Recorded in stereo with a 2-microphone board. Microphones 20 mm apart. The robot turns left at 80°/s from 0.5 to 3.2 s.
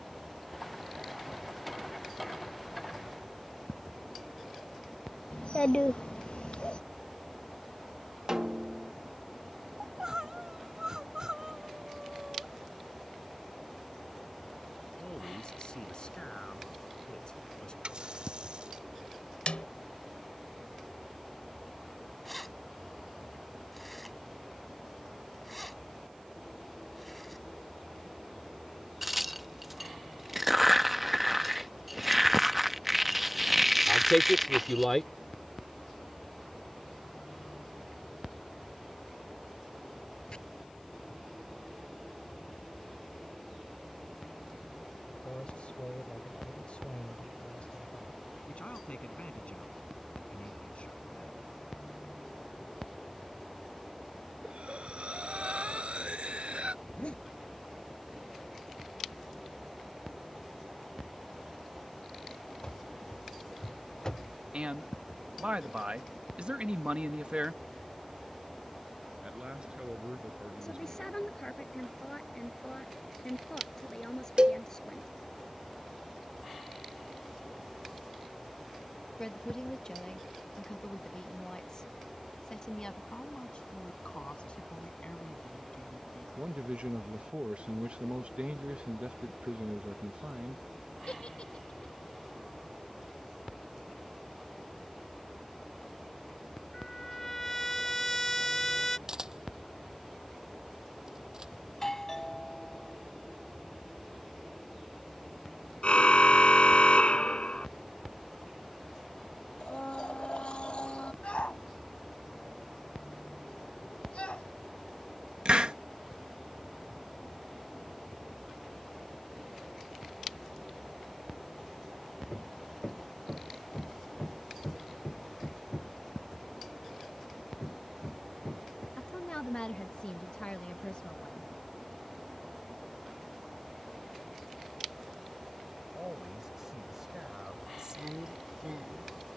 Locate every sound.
5.3 s a child speaking: 60° left (ahead or behind)
8.3 s a snare drum: 35° right (ahead or behind)
9.8 s crying: 35° right (ahead or behind)
15.0 s a man speaking: 45° left (ahead or behind)
17.8 s a running tap: 60° right (ahead or behind)
19.5 s a snare drum: 70° left (ahead or behind)
22.2 s keys jangling: 5° left (ahead or behind)
29.0 s a crack: 5° right (ahead or behind)
33.9 s a man speaking: 15° left (ahead or behind)
40.3 s chopping: 45° left (ahead or behind)
45.1 s a man speaking: 75° left (ahead or behind)
48.5 s a man speaking: 85° left
54.4 s breathing: 70° right (ahead or behind)
56.9 s a zipper: 75° left (ahead or behind)
62.6 s running footsteps: 40° left (ahead or behind); by 64.4 s 30° left (ahead or behind)
64.5 s a man speaking: 65° right (ahead or behind)
69.2 s a man speaking: 50° right (ahead or behind)
70.6 s a woman speaking: 25° left (ahead or behind)
74.4 s a cowbell: 50° right (ahead or behind)
79.2 s a woman speaking: 35° left (ahead or behind)
83.1 s a woman speaking: 65° left (ahead or behind)
86.4 s a man speaking: 75° right (ahead or behind)
91.1 s a giggle: 65° left (ahead or behind)
96.7 s a trumpet: 20° left (ahead or behind)
99.1 s a camera shutter: 30° right (ahead or behind)
101.7 s a doorbell: 20° left (ahead or behind)
105.8 s a car horn: 70° left (ahead or behind)
109.6 s a blender: 60° left (ahead or behind)
111.2 s a shout: 75° left (ahead or behind)
115.5 s a hiss: 60° right (ahead or behind)
122.3 s hammering: 20° left (ahead or behind)
129.0 s a woman speaking: 50° left (ahead or behind)
135.9 s a man speaking: 20° right (ahead or behind)
137.8 s a woman speaking: 35° right (ahead or behind)